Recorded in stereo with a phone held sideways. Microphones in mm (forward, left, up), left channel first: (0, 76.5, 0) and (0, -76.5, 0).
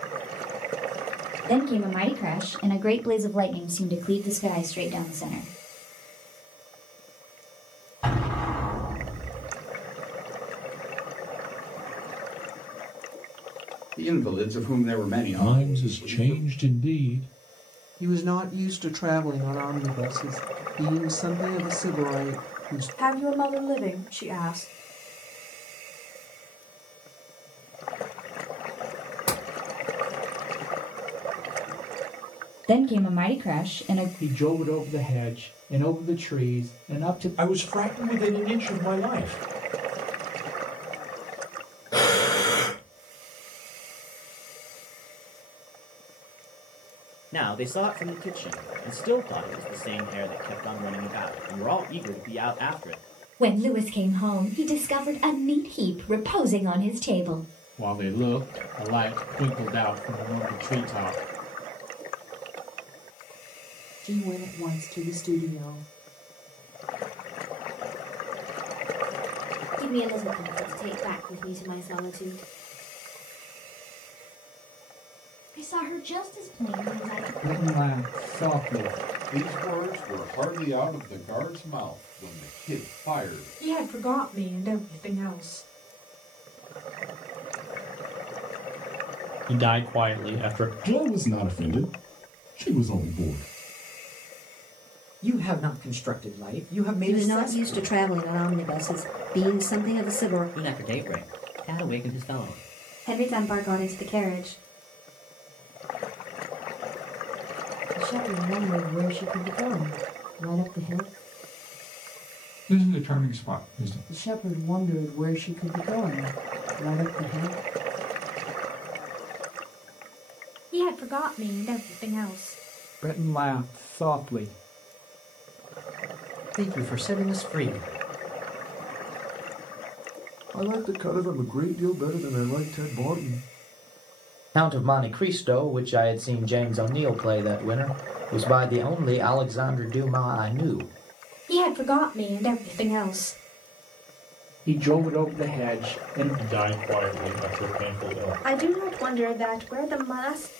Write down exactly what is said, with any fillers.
Then came a mighty crash, and a great blaze of lightning seemed to cleave the sky straight down the center. The invalids, of whom there were many... Times has changed indeed. He was not used to traveling on omnibuses, being something of a sybarite who's... Have you a mother living? She asked. Then came a mighty crash, and a... He drove it over the hedge, and over the trees, and up to... I was frightened within an inch of my life. Now, they saw it from the kitchen, and still thought it was the same hare that kept on running about, and were all eager to be out after it. When Louis came home, he discovered a neat heap reposing on his table. While they looked, a light twinkled out from among the treetop. He went at once to the studio. Give me a little comfort to take back with me to my solitude. I saw her just as plainly as I could. Let me laugh softly. These words were hardly out of the guard's mouth when the kid fired. He had forgot me and everything else. He died quietly after... Joy was not offended. She was only bored. You have not constructed life. You have made it. He was not used to traveling on omnibuses, being something of a sybarite. Soon after daybreak, Tad awakened his fellow. Henry Dunbar got into the carriage. The shepherd wondered where she could be going. Right up the hill. This is the charming spot, isn't it? The shepherd wondered where she could be going. Right up the hill. He had forgot me and everything else. Breton laughed softly. Thank you for setting us free. I like the cut of him a great deal better than I like Ted Barton. Count of Monte Cristo, which I had seen James O'Neill play that winter, was by the only Alexandre Dumas I knew. He had forgot me and everything else. He drove it over the hedge and died quietly after a painful ill. I do not wonder that where the last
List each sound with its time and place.
1.5 s a woman speaking: 35° right (ahead or behind), 1.2 m; by 5.5 s 55° left (ahead or behind), 1.5 m
8.0 s an explosion: 10° left (ahead or behind), 1.5 m
14.0 s a man speaking: 15° left (ahead or behind), 1.1 m
15.4 s a man speaking: 55° left (ahead or behind), 1.0 m
18.0 s a woman speaking: 25° right (ahead or behind), 0.5 m
23.0 s a woman speaking: 15° left (ahead or behind), 1.0 m
29.3 s tapping: 35° left (ahead or behind), 1.1 m
32.7 s a woman speaking: 40° right (ahead or behind), 0.5 m
34.2 s a man speaking: 45° left (ahead or behind), 0.9 m
37.4 s a man speaking: 50° right (ahead or behind), 1.2 m
41.9 s breathing: 25° left (ahead or behind), 0.5 m
47.3 s a man speaking: 65° left (ahead or behind), 0.6 m
53.4 s a woman speaking: 55° right (ahead or behind), 0.9 m
57.8 s a man speaking: 90° left, 1.0 m
64.0 s a woman speaking: 25° left (ahead or behind), 0.9 m
69.8 s a woman speaking: 55° left (ahead or behind), 1.1 m
75.6 s a woman speaking: 60° left (ahead or behind), 1.5 m
77.4 s a man speaking: 80° left, 1.1 m
79.3 s a man speaking: 65° left (ahead or behind), 1.3 m
83.6 s a woman speaking: 15° left (ahead or behind), 1.4 m
89.5 s a man speaking: 45° right (ahead or behind), 0.7 m
90.8 s a man speaking: 60° left (ahead or behind), 1.5 m
95.2 s a man speaking: 15° right (ahead or behind), 1.3 m
97.1 s a woman speaking: 70° left (ahead or behind), 0.7 m
100.5 s a man speaking: 60° left (ahead or behind), 0.7 m
103.1 s a woman speaking: 25° left (ahead or behind), 1.0 m
108.0 s a woman speaking: 15° right (ahead or behind), 1.3 m
112.7 s a man speaking: 40° left (ahead or behind), 1.1 m
114.1 s a woman speaking: 20° left (ahead or behind), 1.1 m
120.7 s a woman speaking: 10° right (ahead or behind), 0.7 m
123.0 s a man speaking: 10° left (ahead or behind), 0.6 m
126.6 s a man speaking: centre (ahead or behind), 0.8 m
130.5 s a man speaking: 30° right (ahead or behind), 0.7 m
134.6 s a man speaking: 30° right (ahead or behind), 0.7 m
141.5 s a woman speaking: 25° left (ahead or behind), 1.2 m
144.7 s a man speaking: 25° right (ahead or behind), 1.1 m
146.4 s a man speaking: 45° right (ahead or behind), 1.3 m
148.4 s a woman speaking: centre (ahead or behind), 1.2 m